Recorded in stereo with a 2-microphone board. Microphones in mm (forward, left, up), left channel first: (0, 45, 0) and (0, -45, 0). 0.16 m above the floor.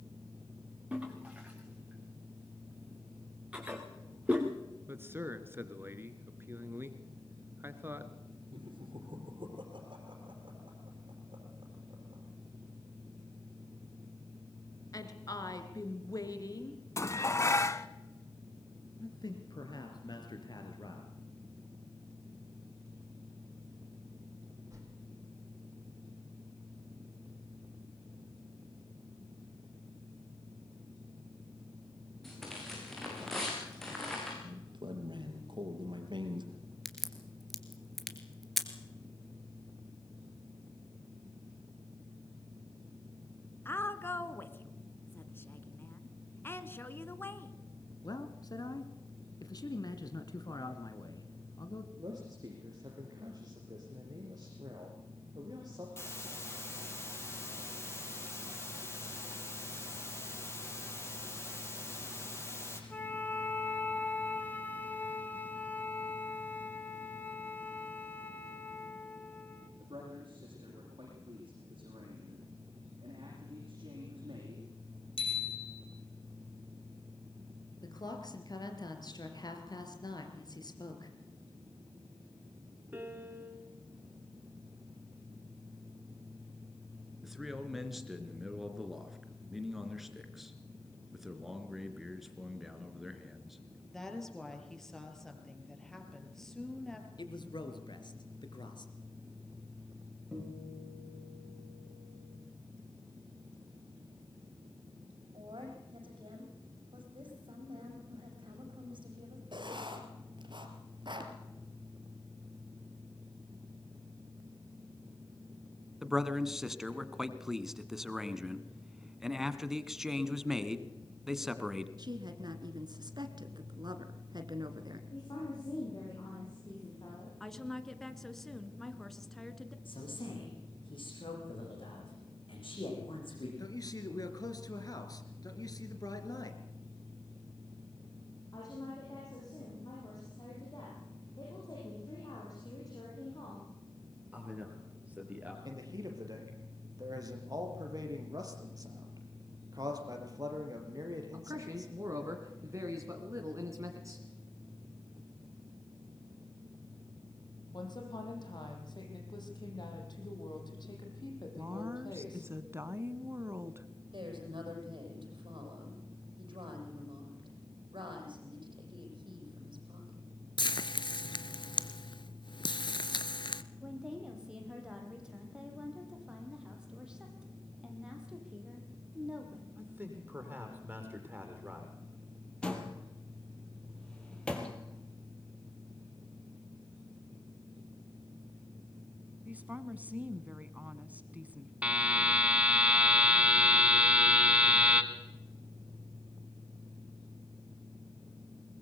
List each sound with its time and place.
0.9 s a toilet flushing: 15° right (ahead or behind), 4 m
4.9 s a man speaking: 25° right (ahead or behind), 1.9 m
8.5 s laughter: 65° right (ahead or behind), 4.5 m
14.9 s a woman speaking: 40° left (ahead or behind), 2.5 m
17.0 s dishes clattering: 30° left (ahead or behind), 0.9 m
19.0 s a man speaking: 50° left (ahead or behind), 2.5 m
24.7 s a whoosh: 35° right (ahead or behind), 3.5 m
32.2 s tearing paper: 5° left (ahead or behind), 8 m
34.4 s a man speaking: 60° right (ahead or behind), 4 m
36.9 s a crack: centre (ahead or behind), 2 m
43.6 s a woman speaking: 25° left (ahead or behind), 1.4 m
48.0 s a man speaking: 45° left (ahead or behind), 1.4 m
52.0 s a man speaking: 45° right (ahead or behind), 3.5 m
56.0 s a hiss: 30° left (ahead or behind), 6 m
62.9 s a flute: 20° left (ahead or behind), 1.5 m
69.8 s a man speaking: 60° right (ahead or behind), 7.5 m
75.2 s a bicycle bell: 80° left, 5.5 m
77.8 s a woman speaking: 50° left (ahead or behind), 3.5 m
82.9 s a piano: 20° right (ahead or behind), 2.5 m
87.2 s a man speaking: 5° right (ahead or behind), 2.5 m
93.9 s a woman speaking: 5° left (ahead or behind), 4 m
97.2 s a man speaking: 55° left (ahead or behind), 3 m
100.3 s a guitar: 10° right (ahead or behind), 9 m
105.3 s a woman speaking: 65° right (ahead or behind), 7.5 m
109.5 s writing: 60° right (ahead or behind), 3 m
116.0 s a man speaking: 5° right (ahead or behind), 1.3 m
122.0 s a woman speaking: 55° right (ahead or behind), 1.6 m
125.1 s a woman speaking: 50° left (ahead or behind), 8.5 m
127.4 s a woman speaking: 5° left (ahead or behind), 1.6 m
129.8 s a woman speaking: 70° left (ahead or behind), 9.5 m
133.6 s a man speaking: 45° left (ahead or behind), 3 m
138.5 s a woman speaking: 45° left (ahead or behind), 8 m
144.3 s a man speaking: 15° right (ahead or behind), 3.5 m
145.7 s a man speaking: 45° right (ahead or behind), 4 m
151.3 s a man speaking: 35° right (ahead or behind), 2 m
157.7 s a woman speaking: 55° left (ahead or behind), 6 m
161.6 s a woman speaking: 30° right (ahead or behind), 1.1 m
164.1 s a woman speaking: 60° right (ahead or behind), 8 m
170.6 s frying: 60° left (ahead or behind), 0.8 m
173.8 s a woman speaking: 10° right (ahead or behind), 5 m
179.8 s a man speaking: 20° right (ahead or behind), 5 m
182.6 s a door slam: 10° left (ahead or behind), 3 m
189.4 s a woman speaking: 20° right (ahead or behind), 1.1 m
191.8 s a buzzer: 15° right (ahead or behind), 1.5 m